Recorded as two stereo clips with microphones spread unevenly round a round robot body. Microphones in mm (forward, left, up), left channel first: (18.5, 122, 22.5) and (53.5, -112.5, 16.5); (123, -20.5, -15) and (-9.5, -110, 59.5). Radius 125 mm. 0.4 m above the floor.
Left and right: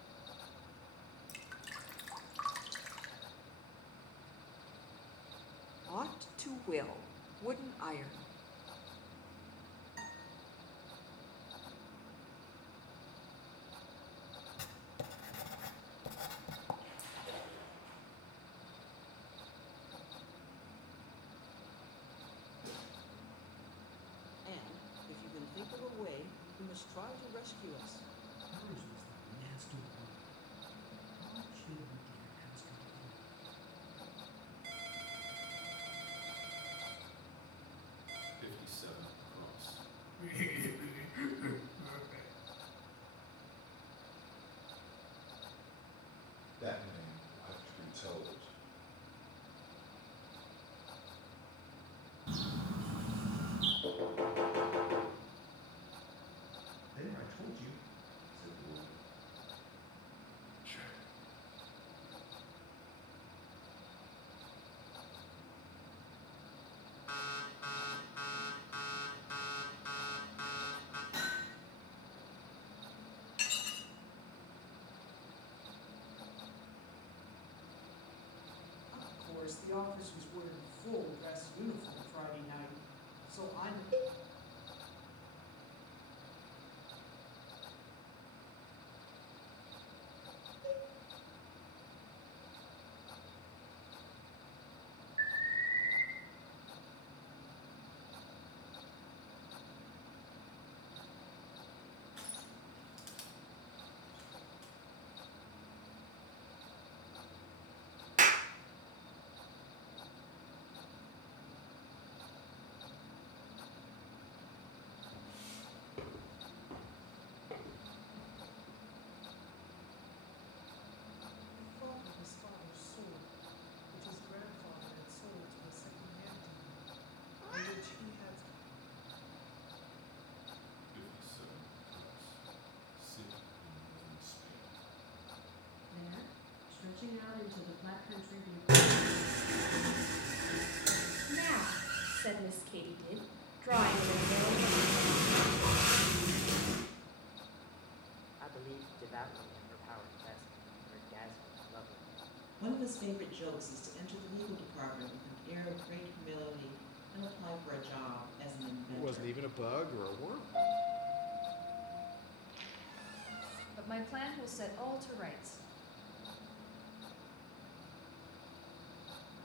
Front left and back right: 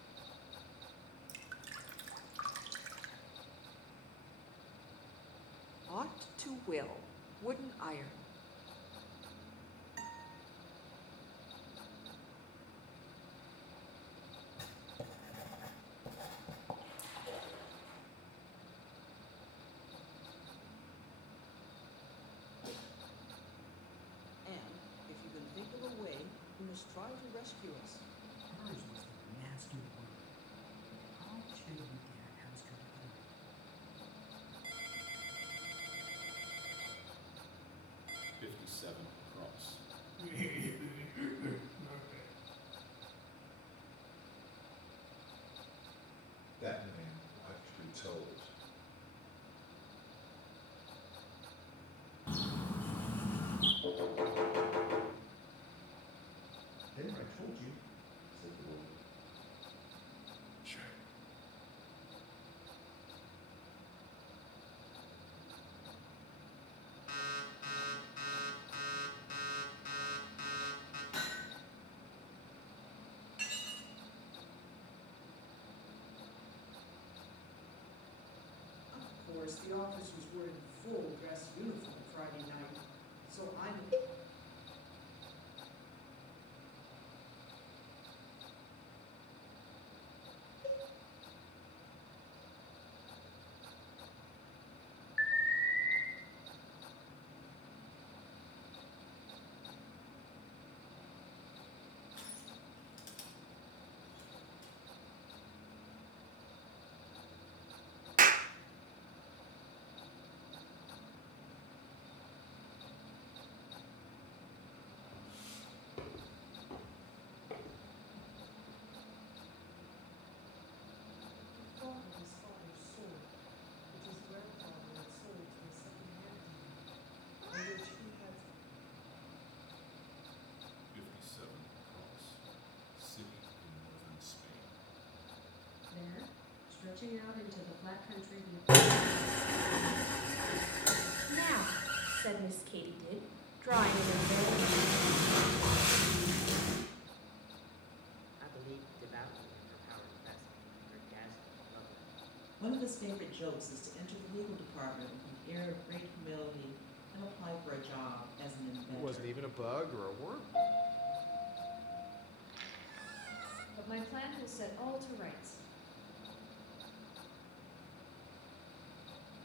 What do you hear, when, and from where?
1.3 s dripping: 170° right, 1.0 m
5.9 s a woman speaking: 15° left, 1.2 m
10.0 s a guitar: 130° right, 2.5 m
14.6 s writing: 100° left, 1.2 m
16.8 s a splash: 25° right, 5 m
22.6 s a snare drum: 25° right, 6.5 m
24.4 s a woman speaking: 30° left, 1.4 m
28.5 s a man speaking: 60° right, 3.5 m
34.6 s a ringtone: 80° right, 2 m
38.4 s a man speaking: 85° right, 2.5 m
40.2 s laughter: 135° left, 2 m
46.6 s a man speaking: 5° left, 9 m
52.3 s a bird: 45° right, 1.3 m
53.8 s knocking: straight ahead, 7 m
57.0 s a man speaking: 5° right, 3.5 m
60.6 s whispering: 20° left, 0.8 m
67.1 s an alarm: 15° left, 3.5 m
71.1 s hammering: 5° right, 8.5 m
73.4 s dishes clattering: 120° left, 1.1 m
78.9 s a woman speaking: 30° left, 4 m
83.9 s a cowbell: 85° right, 1.7 m
90.6 s a cowbell: 10° right, 6 m
95.2 s an alarm: 25° right, 1.7 m
102.2 s crushing: 5° left, 3.5 m
108.2 s a clap: 100° right, 0.7 m
115.1 s footsteps: 20° right, 7 m; by 119.0 s 5° right, 8 m
121.6 s a woman speaking: 145° left, 2 m
127.4 s a cat meowing: 15° left, 1.8 m
130.9 s a man speaking: 50° right, 4 m
135.9 s a woman speaking: 25° right, 4.5 m
138.7 s a drill: 40° right, 1.6 m
141.3 s a woman speaking: 130° right, 2.0 m
143.7 s breathing: 20° right, 7.5 m
148.4 s a man speaking: 175° left, 1.3 m
152.6 s a woman speaking: 20° right, 5.5 m
158.9 s a man speaking: 80° left, 1.3 m
160.5 s a piano: 15° right, 8 m
162.4 s a squeak: 135° right, 0.7 m
163.8 s a woman speaking: 10° left, 3 m